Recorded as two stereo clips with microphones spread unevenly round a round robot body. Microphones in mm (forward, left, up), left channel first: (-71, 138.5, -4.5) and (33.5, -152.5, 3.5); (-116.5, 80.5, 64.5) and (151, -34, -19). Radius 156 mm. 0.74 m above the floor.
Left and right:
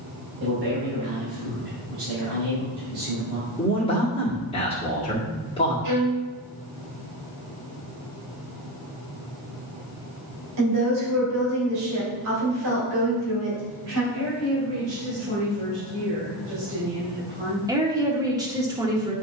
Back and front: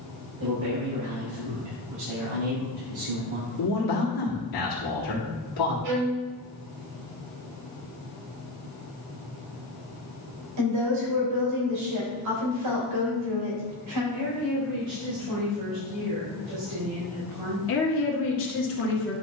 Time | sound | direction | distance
0.4 | a man speaking | 15° right | 3.5 m
3.6 | a man speaking | straight behind | 1.9 m
5.8 | a violin | 40° right | 3 m
10.6 | a woman speaking | 30° right | 4 m
14.1 | a woman speaking | 15° right | 3.5 m
17.7 | a woman speaking | 150° right | 1.9 m